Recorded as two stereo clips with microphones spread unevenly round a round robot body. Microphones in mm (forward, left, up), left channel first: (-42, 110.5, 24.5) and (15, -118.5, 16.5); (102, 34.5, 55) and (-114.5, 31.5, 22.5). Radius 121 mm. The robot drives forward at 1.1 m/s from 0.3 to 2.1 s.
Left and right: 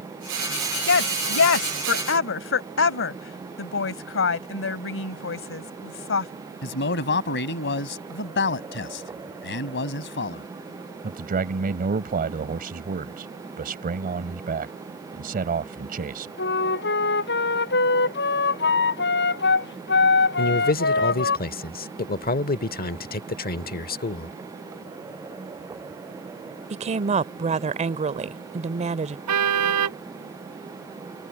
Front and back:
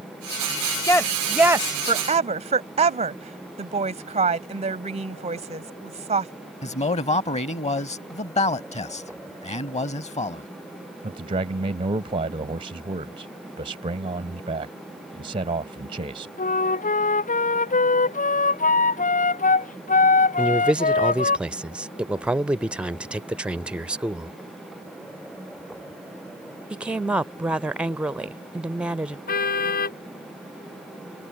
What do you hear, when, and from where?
0.9 s a woman speaking: 75° left; by 6.3 s 130° left
6.6 s a man speaking: 60° left
11.0 s a man speaking: 120° right
16.4 s a flute: 55° left
20.4 s a man speaking: 110° left
26.7 s a woman speaking: 110° right
29.3 s a car horn: 55° right